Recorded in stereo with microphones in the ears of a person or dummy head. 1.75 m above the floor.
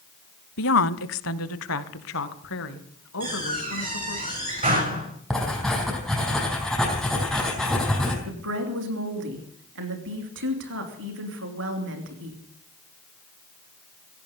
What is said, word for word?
Beyond extended a tract of chalk prairie, over which one of the horses. The bread was moldy, and the beef too tough even for well men to eat.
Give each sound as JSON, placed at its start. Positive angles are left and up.
{"t": 0.6, "sound": "a woman speaking", "side_deg": 55, "distance_m": 0.8}
{"t": 3.2, "sound": "a door slam", "side_deg": -30, "distance_m": 8.0}
{"t": 5.3, "sound": "writing", "side_deg": 0, "distance_m": 4.5}
{"t": 8.2, "sound": "a woman speaking", "side_deg": -70, "distance_m": 3.0}